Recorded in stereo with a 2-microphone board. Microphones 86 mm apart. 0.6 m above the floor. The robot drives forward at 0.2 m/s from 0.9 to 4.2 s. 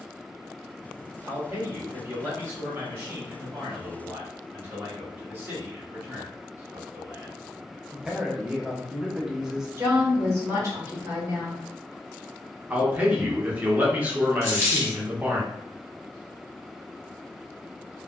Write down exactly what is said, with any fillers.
I'll pay you if you'll let me store my machine in the barn a little while, until I go to the city and return, spoke the lad. Apparently, of Euripides' John was much occupied now. I'll pay you if you'll let me store my machine in the barn.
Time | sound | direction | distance
1.3 | a man speaking | 35° right (ahead or behind) | 1.0 m
7.9 | a man speaking | 10° right (ahead or behind) | 0.7 m
9.8 | a woman speaking | 35° right (ahead or behind) | 1.5 m
12.7 | a man speaking | 20° right (ahead or behind) | 0.7 m
14.4 | a dropped coin | 35° right (ahead or behind) | 0.9 m